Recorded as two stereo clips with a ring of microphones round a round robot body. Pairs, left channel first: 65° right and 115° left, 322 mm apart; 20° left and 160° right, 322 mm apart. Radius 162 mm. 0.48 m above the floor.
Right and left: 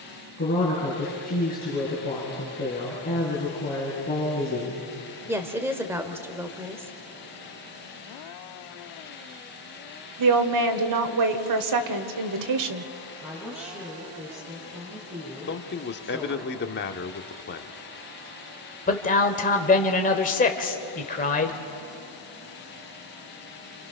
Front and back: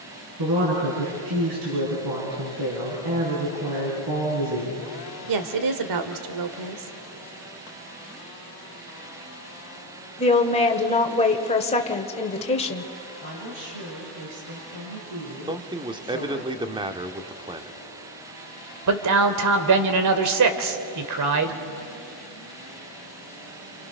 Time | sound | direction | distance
0.4 | a woman speaking | 135° right | 6.5 m
5.3 | a woman speaking | 165° right | 1.5 m
10.2 | a woman speaking | 90° left | 1.6 m
13.2 | a woman speaking | 165° right | 8 m
15.5 | a man speaking | 90° right | 1.1 m
18.9 | a man speaking | 130° right | 2 m